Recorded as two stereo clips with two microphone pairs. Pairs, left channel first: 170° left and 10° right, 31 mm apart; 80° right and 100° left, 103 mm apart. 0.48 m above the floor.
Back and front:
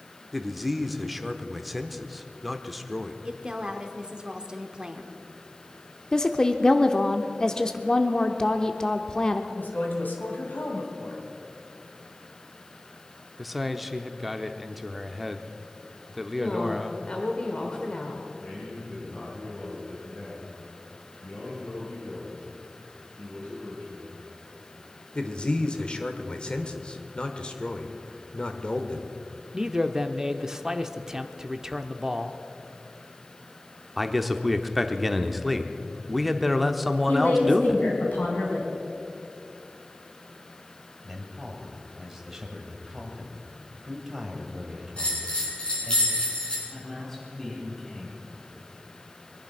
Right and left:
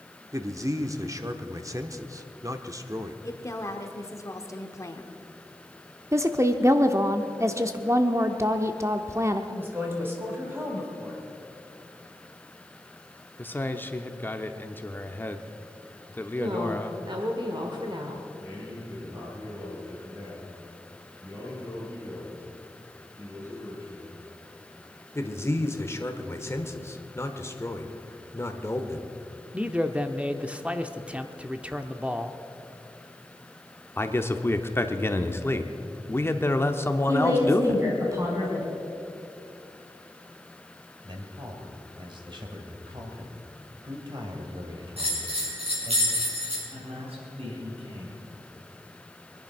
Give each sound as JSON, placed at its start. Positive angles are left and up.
{"t": 0.3, "sound": "a man speaking", "azimuth_deg": 75, "distance_m": 0.9}
{"t": 3.2, "sound": "a woman speaking", "azimuth_deg": -50, "distance_m": 1.2}
{"t": 6.1, "sound": "a woman speaking", "azimuth_deg": 125, "distance_m": 0.7}
{"t": 9.5, "sound": "a woman speaking", "azimuth_deg": 170, "distance_m": 3.0}
{"t": 13.4, "sound": "a man speaking", "azimuth_deg": -85, "distance_m": 0.8}
{"t": 16.4, "sound": "a woman speaking", "azimuth_deg": 125, "distance_m": 1.5}
{"t": 18.4, "sound": "a man speaking", "azimuth_deg": 160, "distance_m": 5.0}
{"t": 25.1, "sound": "a man speaking", "azimuth_deg": -140, "distance_m": 1.4}
{"t": 29.5, "sound": "a man speaking", "azimuth_deg": 40, "distance_m": 0.7}
{"t": 34.0, "sound": "a man speaking", "azimuth_deg": -90, "distance_m": 0.8}
{"t": 37.1, "sound": "a woman speaking", "azimuth_deg": 155, "distance_m": 4.5}
{"t": 41.0, "sound": "a man speaking", "azimuth_deg": 70, "distance_m": 2.5}
{"t": 45.0, "sound": "a bell", "azimuth_deg": 110, "distance_m": 7.0}
{"t": 46.7, "sound": "a man speaking", "azimuth_deg": 95, "distance_m": 4.0}